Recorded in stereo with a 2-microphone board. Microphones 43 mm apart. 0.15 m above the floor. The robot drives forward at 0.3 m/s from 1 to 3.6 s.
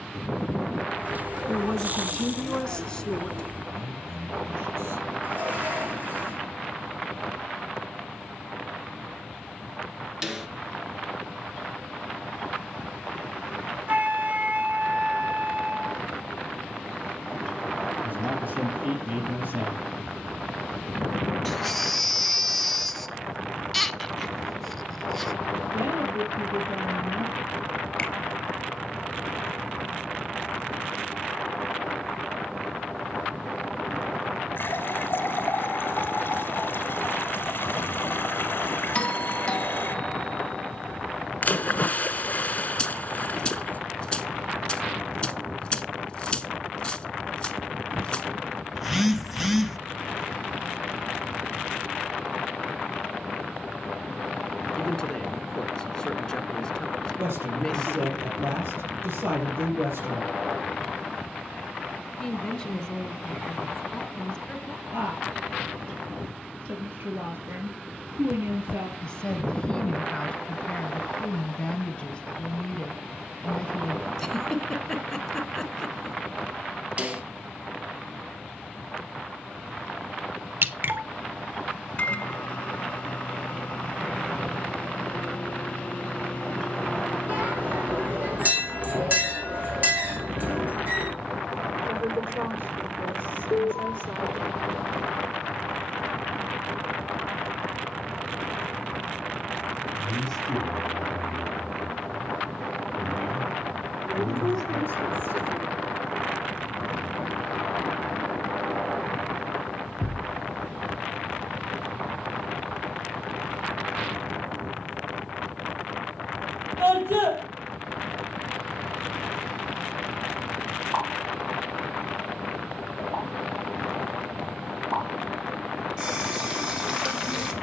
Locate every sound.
1.5 s a woman speaking: 25° left (ahead or behind), 1.1 m; by 3.5 s 20° left (ahead or behind), 1.4 m
3.7 s a man speaking: 70° right (ahead or behind), 3.5 m
5.2 s a sliding door: 45° right (ahead or behind), 6 m
10.2 s a snare drum: 15° right (ahead or behind), 1.4 m
13.9 s a flute: 45° right (ahead or behind), 0.8 m
18.0 s a man speaking: 45° right (ahead or behind), 4.5 m
21.4 s a baby crying: 5° left (ahead or behind), 0.6 m
25.7 s a woman speaking: 70° right (ahead or behind), 4 m
28.0 s a finger snap: 20° left (ahead or behind), 2.5 m
34.6 s a running tap: 60° left (ahead or behind), 1.7 m
39.0 s a doorbell: 25° left (ahead or behind), 2 m
41.4 s a splash: 40° left (ahead or behind), 1.1 m
42.8 s a dropped coin: 25° left (ahead or behind), 0.9 m
48.8 s a phone buzzing: 10° right (ahead or behind), 1.0 m
54.8 s a man speaking: 15° left (ahead or behind), 1.6 m
57.2 s a man speaking: 70° right (ahead or behind), 5.5 m
62.2 s a woman speaking: 20° left (ahead or behind), 1.6 m
64.9 s a woman speaking: 65° right (ahead or behind), 3.5 m
69.0 s a woman speaking: 25° left (ahead or behind), 1.1 m
74.2 s a giggle: 10° left (ahead or behind), 2.0 m
77.0 s a snare drum: 35° right (ahead or behind), 2 m
80.6 s dripping: 65° right (ahead or behind), 1.2 m
82.0 s a microwave: 35° left (ahead or behind), 1.3 m
87.3 s a bell: 45° right (ahead or behind), 4.5 m
91.8 s a woman speaking: 60° right (ahead or behind), 9.5 m
93.5 s an alarm: 30° left (ahead or behind), 1.7 m
99.9 s a man speaking: 5° left (ahead or behind), 4 m
104.1 s a woman speaking: 60° right (ahead or behind), 9.5 m
110.0 s a thud: 10° left (ahead or behind), 0.8 m
116.8 s a scream: 70° right (ahead or behind), 5.5 m
120.9 s a pop: 40° right (ahead or behind), 1.9 m
126.0 s a running tap: 25° right (ahead or behind), 4.5 m